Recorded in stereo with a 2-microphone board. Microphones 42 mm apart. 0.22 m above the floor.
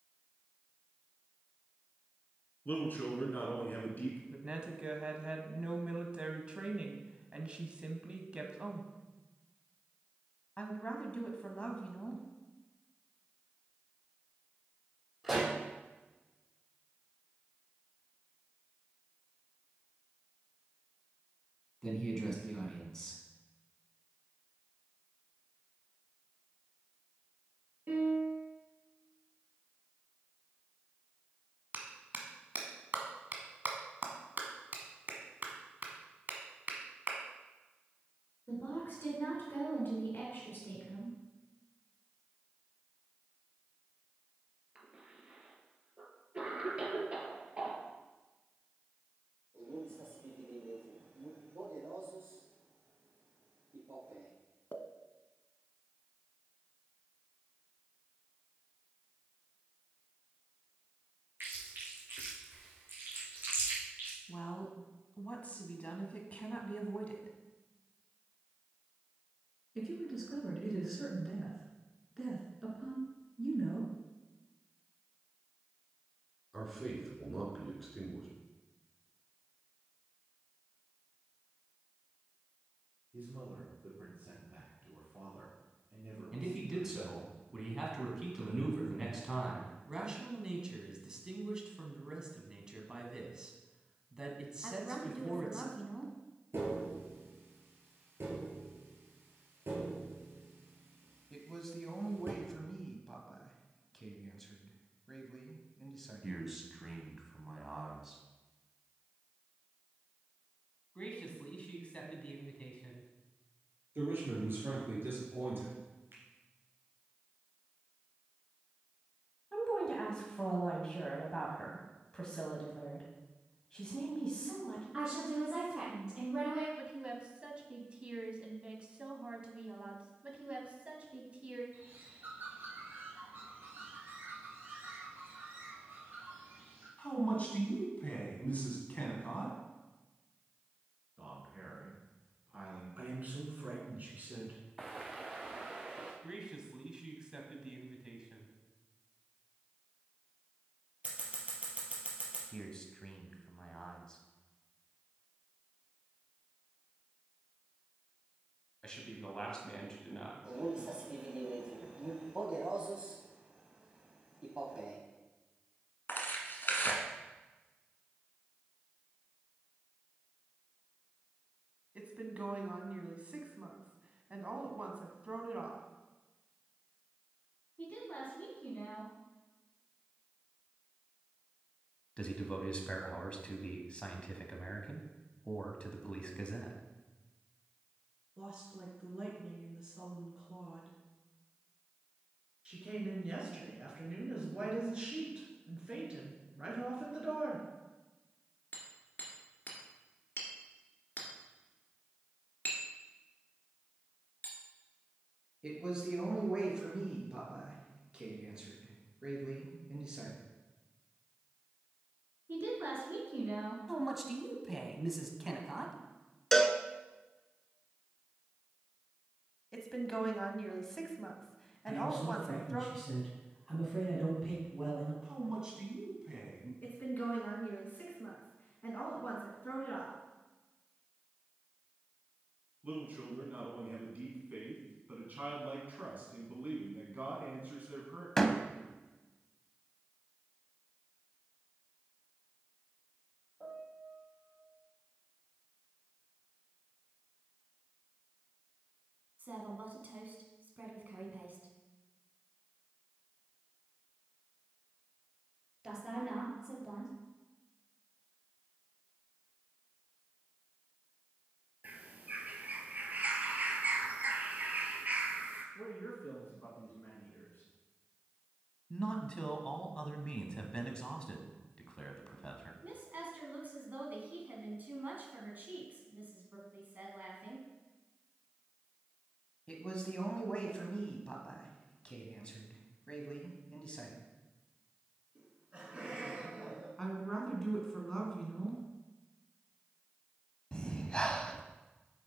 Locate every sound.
2.6 s a man speaking: 50° left (ahead or behind), 2 m
4.3 s a woman speaking: 30° right (ahead or behind), 1.1 m
10.6 s a woman speaking: 30° left (ahead or behind), 1.1 m
15.2 s a pop: 10° right (ahead or behind), 4 m
21.8 s a man speaking: 10° left (ahead or behind), 2 m
27.9 s a piano: 55° right (ahead or behind), 3.5 m
31.7 s a clap: 50° right (ahead or behind), 1.2 m
38.5 s a woman speaking: 55° left (ahead or behind), 2.5 m
44.8 s a cough: 30° right (ahead or behind), 3.5 m
49.5 s a man speaking: 65° right (ahead or behind), 3 m
54.7 s a pop: 50° left (ahead or behind), 0.6 m
61.4 s chewing: 60° right (ahead or behind), 3 m
64.3 s a woman speaking: 35° left (ahead or behind), 1.2 m
69.8 s a woman speaking: 5° right (ahead or behind), 3 m
76.5 s a man speaking: 5° left (ahead or behind), 3 m
83.1 s a man speaking: 45° right (ahead or behind), 3.5 m
86.3 s a man speaking: 10° right (ahead or behind), 2.5 m
89.9 s a man speaking: 20° right (ahead or behind), 1.4 m
94.6 s a woman speaking: 5° right (ahead or behind), 1.3 m
96.5 s tapping: 75° right (ahead or behind), 2.5 m
101.3 s a man speaking: 5° left (ahead or behind), 1.0 m
106.2 s a man speaking: 10° right (ahead or behind), 1.4 m
111.0 s a man speaking: 30° left (ahead or behind), 1.5 m
114.0 s a man speaking: 60° right (ahead or behind), 3.5 m
116.1 s a finger snap: 65° right (ahead or behind), 2.5 m
119.5 s a woman speaking: 20° left (ahead or behind), 1.3 m
124.9 s a woman speaking: 20° right (ahead or behind), 2.5 m
126.8 s a woman speaking: 30° right (ahead or behind), 1.3 m
130.2 s a woman speaking: 35° right (ahead or behind), 1.7 m
131.7 s a bird: 65° right (ahead or behind), 2 m
137.0 s a man speaking: 40° left (ahead or behind), 1.9 m
141.2 s a man speaking: 20° right (ahead or behind), 3.5 m
143.0 s a man speaking: 45° right (ahead or behind), 2.5 m
144.8 s footsteps: centre (ahead or behind), 1.2 m; by 146.1 s 25° right (ahead or behind), 2 m
146.2 s a man speaking: 20° right (ahead or behind), 1.3 m
151.0 s scissors: 35° right (ahead or behind), 3 m
152.5 s a man speaking: 20° left (ahead or behind), 1.0 m
158.8 s a man speaking: 20° left (ahead or behind), 1.6 m
160.4 s a man speaking: 25° right (ahead or behind), 1.0 m
166.1 s tearing paper: 55° left (ahead or behind), 1.2 m
171.9 s a woman speaking: 35° right (ahead or behind), 1.3 m
177.8 s a woman speaking: 35° left (ahead or behind), 1.9 m
182.2 s a man speaking: 30° left (ahead or behind), 1.0 m
188.4 s a woman speaking: 20° right (ahead or behind), 3 m
192.7 s a woman speaking: 25° right (ahead or behind), 3 m
198.7 s hammering: 45° left (ahead or behind), 2 m
205.6 s a man speaking: 20° right (ahead or behind), 3 m
212.5 s a woman speaking: 65° right (ahead or behind), 3 m
213.9 s a man speaking: 5° right (ahead or behind), 1.2 m
216.5 s a cowbell: 15° left (ahead or behind), 0.7 m
219.7 s a woman speaking: 10° left (ahead or behind), 1.0 m
221.9 s a man speaking: centre (ahead or behind), 1.8 m
225.2 s a man speaking: 20° right (ahead or behind), 2 m
226.8 s a woman speaking: 50° left (ahead or behind), 3 m
232.8 s a man speaking: 45° right (ahead or behind), 1.9 m
238.4 s a door slam: 10° left (ahead or behind), 0.7 m
243.6 s a piano: 15° right (ahead or behind), 3 m
249.4 s a woman speaking: 50° right (ahead or behind), 1.6 m
255.8 s a woman speaking: 15° right (ahead or behind), 3.5 m
261.8 s a bird: 45° right (ahead or behind), 1.0 m
265.8 s a man speaking: 50° left (ahead or behind), 1.9 m
268.9 s a man speaking: 25° left (ahead or behind), 1.2 m
272.8 s a woman speaking: 45° right (ahead or behind), 2.0 m
279.7 s a man speaking: 30° left (ahead or behind), 1.4 m
285.4 s laughter: 30° right (ahead or behind), 3 m
287.0 s a woman speaking: 10° left (ahead or behind), 1.9 m
290.7 s breathing: 25° left (ahead or behind), 0.6 m